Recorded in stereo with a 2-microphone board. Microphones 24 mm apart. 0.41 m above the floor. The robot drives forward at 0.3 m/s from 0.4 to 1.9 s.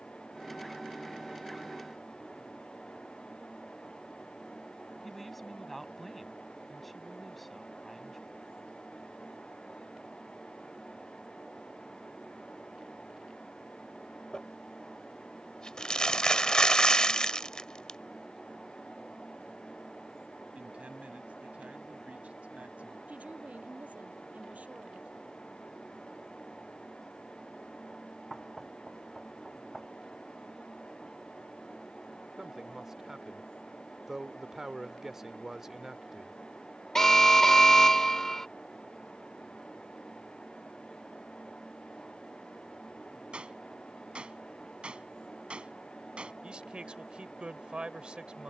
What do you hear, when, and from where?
5.0 s a woman speaking: 10° left (ahead or behind)
14.3 s crumpling: 35° left (ahead or behind)
20.6 s a man speaking: 70° right (ahead or behind)
23.1 s a woman speaking: 80° right
28.3 s knocking: 5° left (ahead or behind)
32.4 s a man speaking: 20° right (ahead or behind)
37.0 s an alarm: 20° left (ahead or behind)
43.3 s a gunshot: 45° right (ahead or behind)
46.4 s a man speaking: 45° right (ahead or behind)